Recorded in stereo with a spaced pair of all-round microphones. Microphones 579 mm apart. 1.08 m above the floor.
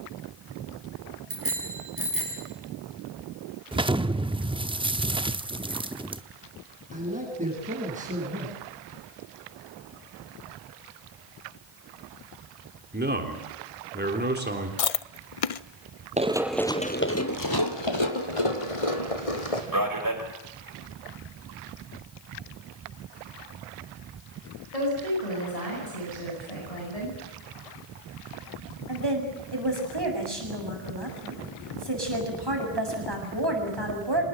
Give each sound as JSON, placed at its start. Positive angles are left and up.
{"t": 1.3, "sound": "a bicycle bell", "side_deg": -25, "distance_m": 6.0}
{"t": 3.7, "sound": "an explosion", "side_deg": -10, "distance_m": 0.8}
{"t": 6.9, "sound": "a man speaking", "side_deg": -10, "distance_m": 9.0}
{"t": 12.9, "sound": "a man speaking", "side_deg": -15, "distance_m": 3.5}
{"t": 14.8, "sound": "chewing", "side_deg": 65, "distance_m": 0.6}
{"t": 16.2, "sound": "running footsteps", "side_deg": -10, "distance_m": 1.5}
{"t": 19.7, "sound": "a man speaking", "side_deg": -35, "distance_m": 4.0}
{"t": 24.7, "sound": "a woman speaking", "side_deg": 80, "distance_m": 9.5}
{"t": 28.9, "sound": "a woman speaking", "side_deg": -40, "distance_m": 7.5}